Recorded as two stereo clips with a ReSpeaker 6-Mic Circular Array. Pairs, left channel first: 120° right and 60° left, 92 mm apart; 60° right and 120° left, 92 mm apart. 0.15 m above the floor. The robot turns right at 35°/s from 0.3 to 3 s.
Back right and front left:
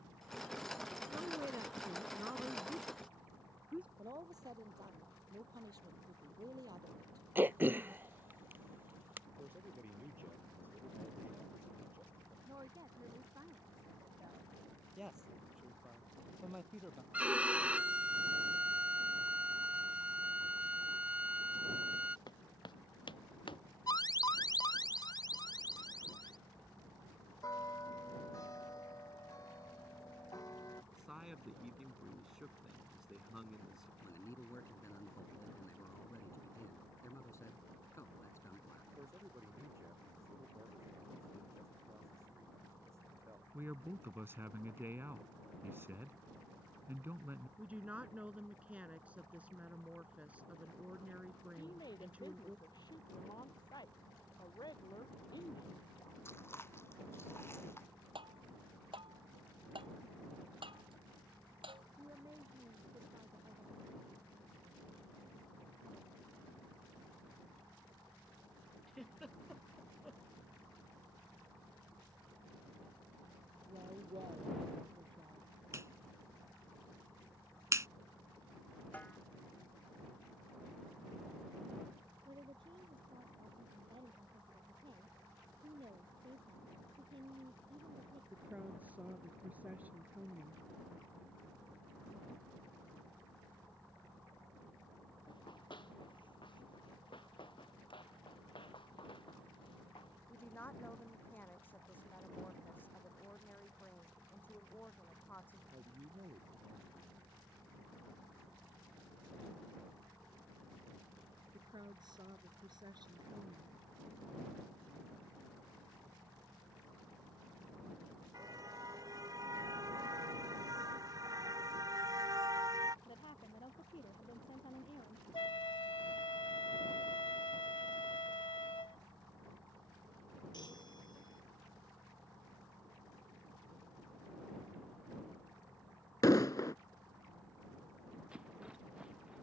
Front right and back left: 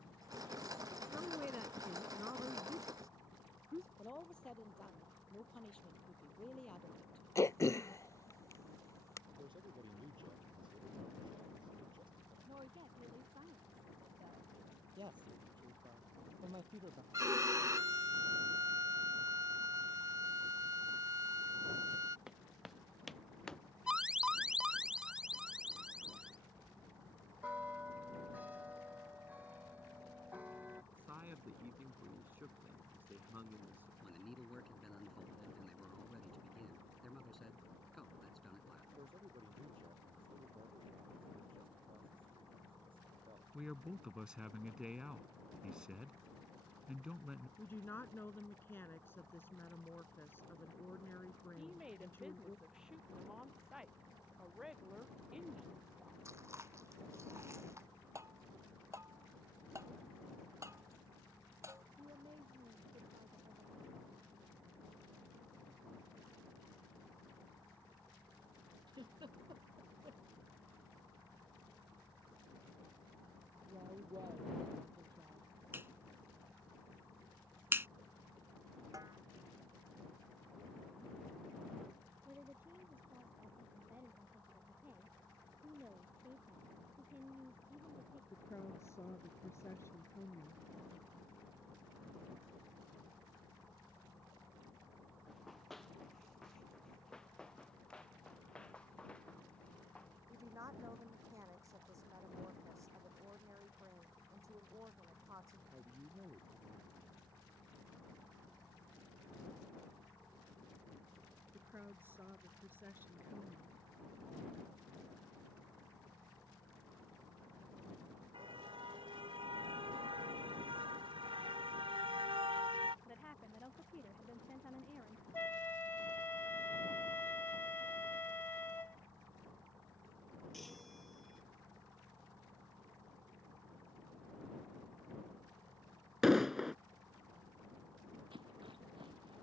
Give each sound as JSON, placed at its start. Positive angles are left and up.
{"t": 1.1, "sound": "a woman speaking", "azimuth_deg": 55}
{"t": 4.0, "sound": "a woman speaking", "azimuth_deg": 20}
{"t": 7.3, "sound": "throat clearing", "azimuth_deg": -5}
{"t": 9.4, "sound": "a man speaking", "azimuth_deg": 125}
{"t": 12.4, "sound": "a woman speaking", "azimuth_deg": 110}
{"t": 15.0, "sound": "a man speaking", "azimuth_deg": 145}
{"t": 17.1, "sound": "a violin", "azimuth_deg": 125}
{"t": 22.3, "sound": "footsteps", "azimuth_deg": -155}
{"t": 23.9, "sound": "an alarm", "azimuth_deg": -160}
{"t": 26.6, "sound": "a bell", "azimuth_deg": -170}
{"t": 30.9, "sound": "a man speaking", "azimuth_deg": 135}
{"t": 34.0, "sound": "a man speaking", "azimuth_deg": -145}
{"t": 39.0, "sound": "a man speaking", "azimuth_deg": 120}
{"t": 43.5, "sound": "a man speaking", "azimuth_deg": 50}
{"t": 47.6, "sound": "a woman speaking", "azimuth_deg": -5}
{"t": 51.6, "sound": "a woman speaking", "azimuth_deg": -155}
{"t": 56.2, "sound": "chewing", "azimuth_deg": 180}
{"t": 58.1, "sound": "tapping", "azimuth_deg": 65}
{"t": 62.0, "sound": "a woman speaking", "azimuth_deg": 110}
{"t": 68.9, "sound": "a giggle", "azimuth_deg": 150}
{"t": 73.7, "sound": "a woman speaking", "azimuth_deg": 80}
{"t": 75.7, "sound": "a clap", "azimuth_deg": 80}
{"t": 78.9, "sound": "a snare drum", "azimuth_deg": 170}
{"t": 82.2, "sound": "a woman speaking", "azimuth_deg": 55}
{"t": 88.3, "sound": "a woman speaking", "azimuth_deg": -10}
{"t": 95.3, "sound": "running footsteps", "azimuth_deg": -150}
{"t": 100.3, "sound": "a woman speaking", "azimuth_deg": 170}
{"t": 105.7, "sound": "a man speaking", "azimuth_deg": 60}
{"t": 111.5, "sound": "a woman speaking", "azimuth_deg": 60}
{"t": 118.3, "sound": "a car horn", "azimuth_deg": 110}
{"t": 123.0, "sound": "a woman speaking", "azimuth_deg": -135}
{"t": 125.3, "sound": "a flute", "azimuth_deg": -125}
{"t": 130.5, "sound": "a chime", "azimuth_deg": -145}
{"t": 136.2, "sound": "an explosion", "azimuth_deg": -155}
{"t": 138.3, "sound": "a rattle", "azimuth_deg": 140}